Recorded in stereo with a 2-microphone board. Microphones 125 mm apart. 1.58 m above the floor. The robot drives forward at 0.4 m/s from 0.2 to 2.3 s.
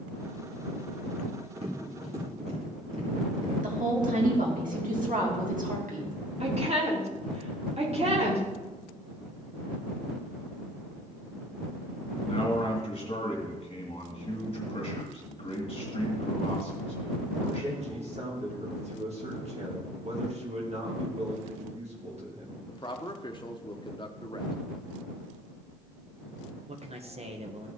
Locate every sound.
1.6 s tapping: 55° right (ahead or behind), 3.5 m; by 3.5 s 50° right (ahead or behind), 3.5 m
3.6 s a woman speaking: 80° right, 2.5 m
6.4 s a woman speaking: 50° right (ahead or behind), 3 m
12.2 s a man speaking: 45° left (ahead or behind), 2.5 m
17.6 s a man speaking: 50° right (ahead or behind), 2.5 m
22.7 s a man speaking: 35° left (ahead or behind), 0.7 m
26.7 s a man speaking: 50° right (ahead or behind), 1.2 m